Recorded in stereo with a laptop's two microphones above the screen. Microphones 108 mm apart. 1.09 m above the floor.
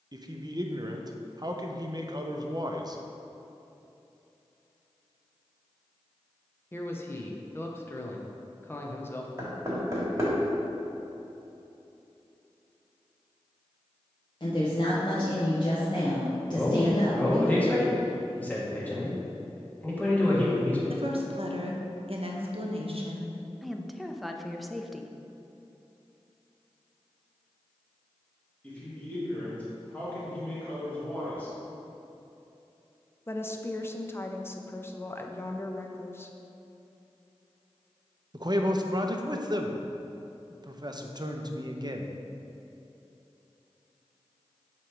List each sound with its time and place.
0.1 s a man speaking: 40° right (ahead or behind), 0.6 m
6.7 s a man speaking: 20° left (ahead or behind), 0.8 m
9.4 s knocking: 30° right (ahead or behind), 1.9 m
14.4 s a woman speaking: 45° left (ahead or behind), 0.9 m
16.5 s a man speaking: 15° left (ahead or behind), 1.8 m
20.9 s a woman speaking: 60° right (ahead or behind), 0.8 m
23.6 s a woman speaking: centre (ahead or behind), 0.5 m
28.6 s a man speaking: 15° left (ahead or behind), 1.5 m
33.3 s a woman speaking: 20° left (ahead or behind), 0.6 m
38.3 s a man speaking: 40° right (ahead or behind), 0.6 m